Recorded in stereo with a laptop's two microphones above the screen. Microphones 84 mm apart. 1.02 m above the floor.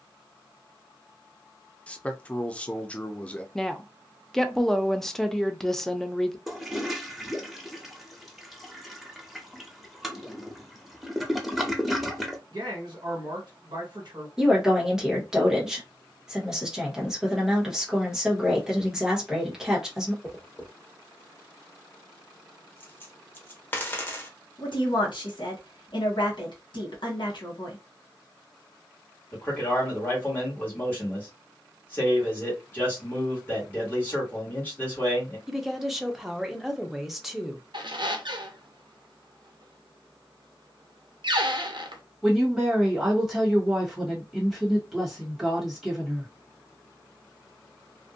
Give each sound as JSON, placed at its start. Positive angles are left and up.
{"t": 1.9, "sound": "a man speaking", "side_deg": 15, "distance_m": 0.5}
{"t": 3.5, "sound": "a woman speaking", "side_deg": 5, "distance_m": 0.5}
{"t": 6.5, "sound": "a toilet flushing", "side_deg": 0, "distance_m": 0.7}
{"t": 12.5, "sound": "a man speaking", "side_deg": -60, "distance_m": 1.3}
{"t": 14.4, "sound": "a woman speaking", "side_deg": -5, "distance_m": 1.1}
{"t": 20.2, "sound": "a dropped coin", "side_deg": 25, "distance_m": 0.7}
{"t": 24.6, "sound": "a woman speaking", "side_deg": 65, "distance_m": 1.2}
{"t": 29.3, "sound": "a man speaking", "side_deg": 20, "distance_m": 1.5}
{"t": 35.5, "sound": "a woman speaking", "side_deg": -5, "distance_m": 0.7}
{"t": 37.7, "sound": "a squeak", "side_deg": -65, "distance_m": 0.6}
{"t": 42.2, "sound": "a woman speaking", "side_deg": 0, "distance_m": 1.3}